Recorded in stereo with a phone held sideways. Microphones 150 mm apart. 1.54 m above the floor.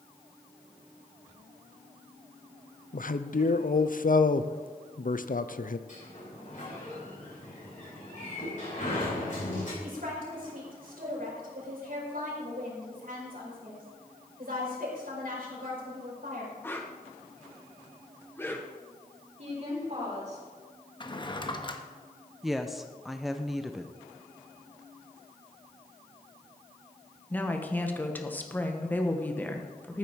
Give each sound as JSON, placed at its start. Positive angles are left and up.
{"t": 2.9, "sound": "a man speaking", "side_deg": 60, "distance_m": 0.7}
{"t": 5.9, "sound": "a sliding door", "side_deg": 55, "distance_m": 6.0}
{"t": 9.8, "sound": "a woman speaking", "side_deg": -65, "distance_m": 5.0}
{"t": 16.6, "sound": "a whoosh", "side_deg": 15, "distance_m": 1.1}
{"t": 19.4, "sound": "a woman speaking", "side_deg": -50, "distance_m": 6.0}
{"t": 21.0, "sound": "a drawer", "side_deg": 30, "distance_m": 0.9}
{"t": 22.4, "sound": "a woman speaking", "side_deg": 0, "distance_m": 0.6}
{"t": 27.3, "sound": "a woman speaking", "side_deg": 10, "distance_m": 1.4}